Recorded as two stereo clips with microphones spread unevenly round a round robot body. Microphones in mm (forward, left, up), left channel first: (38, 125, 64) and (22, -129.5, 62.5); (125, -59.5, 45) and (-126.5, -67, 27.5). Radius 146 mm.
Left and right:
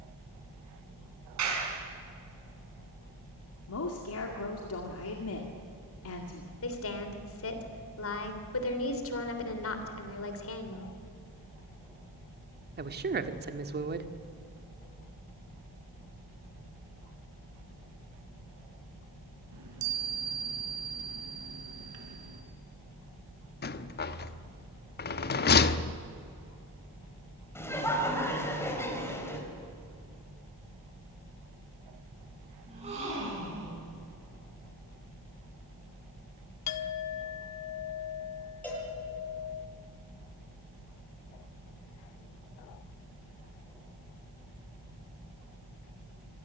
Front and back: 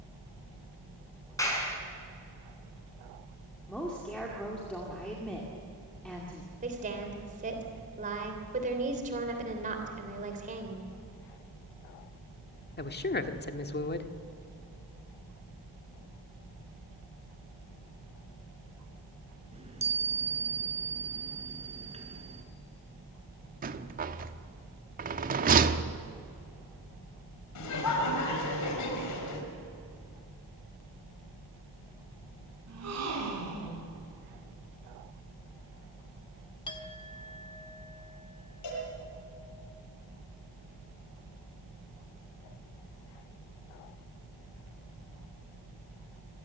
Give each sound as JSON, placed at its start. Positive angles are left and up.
{"t": 1.4, "sound": "a clap", "azimuth_deg": -75, "distance_m": 7.0}
{"t": 3.7, "sound": "a woman speaking", "azimuth_deg": 90, "distance_m": 2.0}
{"t": 6.6, "sound": "a woman speaking", "azimuth_deg": 120, "distance_m": 3.5}
{"t": 12.8, "sound": "a man speaking", "azimuth_deg": -45, "distance_m": 1.7}
{"t": 19.5, "sound": "a chime", "azimuth_deg": -110, "distance_m": 4.0}
{"t": 23.6, "sound": "a rattle", "azimuth_deg": 130, "distance_m": 0.9}
{"t": 27.6, "sound": "laughter", "azimuth_deg": 5, "distance_m": 5.0}
{"t": 32.7, "sound": "a gasp", "azimuth_deg": -160, "distance_m": 7.5}
{"t": 36.7, "sound": "a clink", "azimuth_deg": 75, "distance_m": 1.2}
{"t": 38.6, "sound": "a cowbell", "azimuth_deg": 5, "distance_m": 10.0}